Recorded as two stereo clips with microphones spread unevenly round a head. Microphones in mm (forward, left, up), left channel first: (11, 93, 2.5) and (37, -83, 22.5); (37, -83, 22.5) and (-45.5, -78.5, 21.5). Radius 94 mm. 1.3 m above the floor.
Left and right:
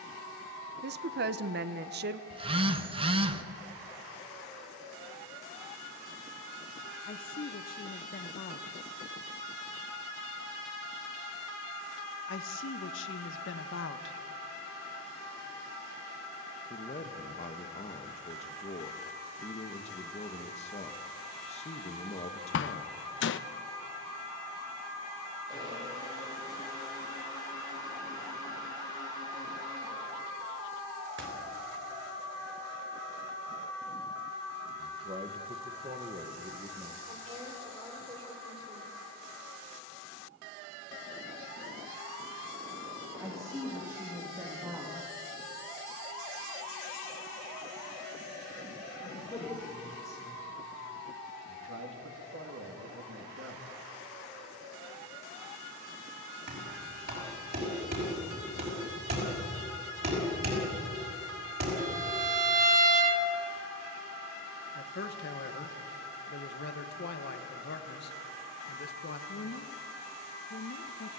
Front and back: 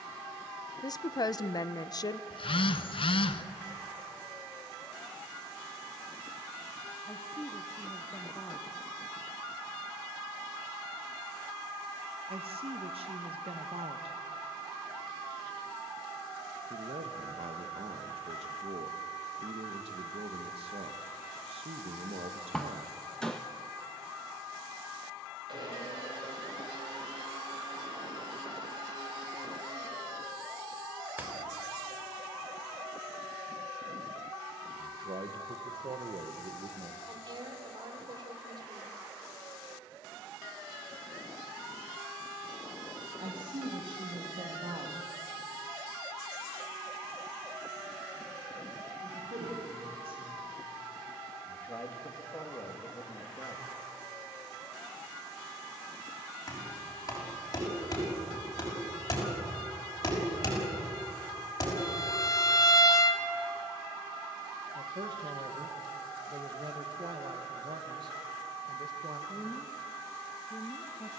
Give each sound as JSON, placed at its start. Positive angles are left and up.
{"t": 0.8, "sound": "a woman speaking", "azimuth_deg": -50, "distance_m": 0.7}
{"t": 2.3, "sound": "a phone buzzing", "azimuth_deg": -20, "distance_m": 1.0}
{"t": 7.0, "sound": "a woman speaking", "azimuth_deg": 70, "distance_m": 0.7}
{"t": 12.3, "sound": "a woman speaking", "azimuth_deg": 130, "distance_m": 1.0}
{"t": 16.7, "sound": "a man speaking", "azimuth_deg": 160, "distance_m": 1.1}
{"t": 22.5, "sound": "a door slam", "azimuth_deg": 85, "distance_m": 0.7}
{"t": 25.5, "sound": "a blender", "azimuth_deg": -150, "distance_m": 7.0}
{"t": 31.2, "sound": "a door slam", "azimuth_deg": -115, "distance_m": 4.5}
{"t": 34.8, "sound": "a man speaking", "azimuth_deg": -145, "distance_m": 1.3}
{"t": 37.1, "sound": "a woman speaking", "azimuth_deg": -145, "distance_m": 3.5}
{"t": 43.2, "sound": "a woman speaking", "azimuth_deg": -160, "distance_m": 2.0}
{"t": 49.0, "sound": "a woman speaking", "azimuth_deg": 175, "distance_m": 4.0}
{"t": 51.5, "sound": "a man speaking", "azimuth_deg": -70, "distance_m": 2.5}
{"t": 56.5, "sound": "knocking", "azimuth_deg": -50, "distance_m": 6.0}
{"t": 61.8, "sound": "a violin", "azimuth_deg": -40, "distance_m": 1.8}
{"t": 64.8, "sound": "a man speaking", "azimuth_deg": 130, "distance_m": 1.6}
{"t": 69.3, "sound": "a woman speaking", "azimuth_deg": 85, "distance_m": 1.3}